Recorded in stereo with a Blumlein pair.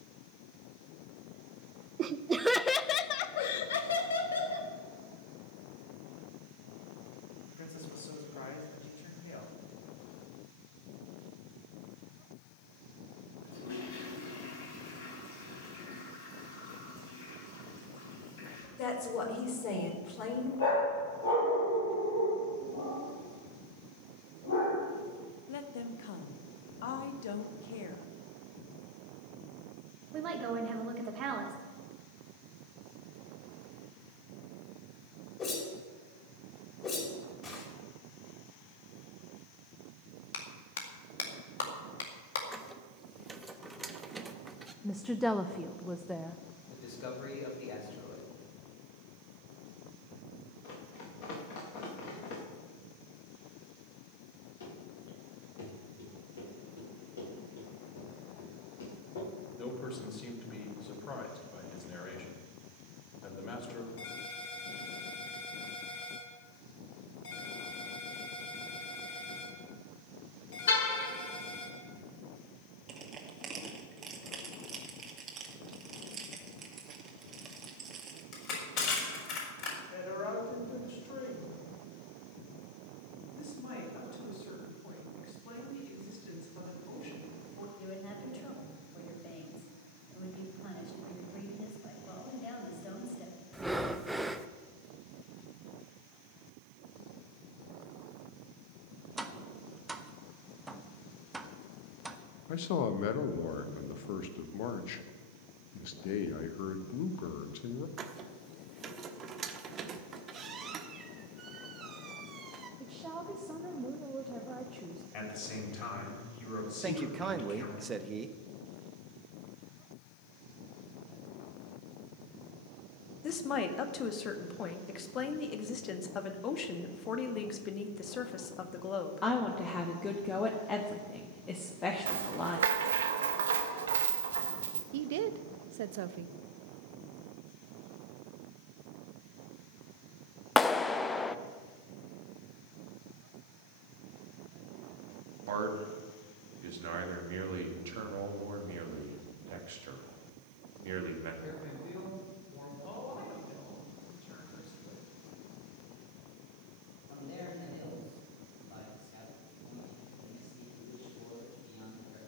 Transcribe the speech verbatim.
Princess was so surprised that she turned pale. That's what he's saying, plain. Let them come. I don't care. We might go and have a look at the palace. Mister Delafield was there. The discovery of the asteroid. No person seemed to be surprised by his narration, and the master... I saw a meadowlark on the first of March. This day I heard bluebirds in... It shall be sun or moon or whatever I choose. At the same time, he wrote... Thank you kindly, said he. This might, up to a certain point, explain the existence of an ocean forty leagues beneath the surface of the globe. I want to have a good go at everything. Especially the light. You did, said Sophie. Art is neither merely internal nor merely external, merely mental. Oh, I don't know. From there in the hills, like south, you can see the shore beyond the earth.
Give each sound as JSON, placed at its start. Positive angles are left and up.
{"t": 2.0, "sound": "laughter", "azimuth_deg": -35, "distance_m": 0.7}
{"t": 7.5, "sound": "a man speaking", "azimuth_deg": 65, "distance_m": 2.5}
{"t": 13.4, "sound": "a toilet flushing", "azimuth_deg": 60, "distance_m": 7.0}
{"t": 18.8, "sound": "a woman speaking", "azimuth_deg": 40, "distance_m": 4.0}
{"t": 20.6, "sound": "a dog barking", "azimuth_deg": 70, "distance_m": 8.5}
{"t": 25.5, "sound": "a woman speaking", "azimuth_deg": 55, "distance_m": 1.4}
{"t": 30.1, "sound": "a woman speaking", "azimuth_deg": -35, "distance_m": 2.5}
{"t": 35.4, "sound": "a whoosh", "azimuth_deg": 25, "distance_m": 4.5}
{"t": 40.3, "sound": "a clap", "azimuth_deg": 60, "distance_m": 2.0}
{"t": 42.5, "sound": "a squeak", "azimuth_deg": -10, "distance_m": 1.1}
{"t": 44.8, "sound": "a woman speaking", "azimuth_deg": 0, "distance_m": 0.6}
{"t": 46.7, "sound": "a man speaking", "azimuth_deg": 50, "distance_m": 5.0}
{"t": 50.6, "sound": "running footsteps", "azimuth_deg": 50, "distance_m": 7.0}
{"t": 54.6, "sound": "running footsteps", "azimuth_deg": 70, "distance_m": 7.5}
{"t": 59.6, "sound": "a man speaking", "azimuth_deg": 30, "distance_m": 3.5}
{"t": 64.0, "sound": "a ringtone", "azimuth_deg": 55, "distance_m": 5.0}
{"t": 70.7, "sound": "a car horn", "azimuth_deg": 65, "distance_m": 5.5}
{"t": 72.9, "sound": "crushing", "azimuth_deg": -25, "distance_m": 2.0}
{"t": 78.3, "sound": "crushing", "azimuth_deg": 40, "distance_m": 5.5}
{"t": 79.9, "sound": "a woman speaking", "azimuth_deg": 50, "distance_m": 4.0}
{"t": 83.3, "sound": "a woman speaking", "azimuth_deg": 50, "distance_m": 7.0}
{"t": 87.8, "sound": "a woman speaking", "azimuth_deg": 35, "distance_m": 5.0}
{"t": 93.5, "sound": "breathing", "azimuth_deg": -5, "distance_m": 0.7}
{"t": 99.2, "sound": "tapping", "azimuth_deg": -10, "distance_m": 1.0}
{"t": 102.5, "sound": "a man speaking", "azimuth_deg": 50, "distance_m": 1.1}
{"t": 108.0, "sound": "a squeak", "azimuth_deg": -25, "distance_m": 1.1}
{"t": 112.8, "sound": "a woman speaking", "azimuth_deg": -15, "distance_m": 1.2}
{"t": 115.1, "sound": "a man speaking", "azimuth_deg": 40, "distance_m": 6.0}
{"t": 116.8, "sound": "a man speaking", "azimuth_deg": -20, "distance_m": 1.1}
{"t": 123.2, "sound": "a woman speaking", "azimuth_deg": 30, "distance_m": 1.6}
{"t": 129.2, "sound": "a woman speaking", "azimuth_deg": 20, "distance_m": 1.5}
{"t": 132.1, "sound": "a rattle", "azimuth_deg": -65, "distance_m": 1.1}
{"t": 134.9, "sound": "a woman speaking", "azimuth_deg": -55, "distance_m": 0.7}
{"t": 140.6, "sound": "a clap", "azimuth_deg": 10, "distance_m": 0.6}
{"t": 145.5, "sound": "a man speaking", "azimuth_deg": -55, "distance_m": 2.0}
{"t": 151.4, "sound": "a man speaking", "azimuth_deg": 40, "distance_m": 4.0}
{"t": 152.8, "sound": "a woman speaking", "azimuth_deg": 45, "distance_m": 5.0}
{"t": 157.1, "sound": "a man speaking", "azimuth_deg": 60, "distance_m": 3.0}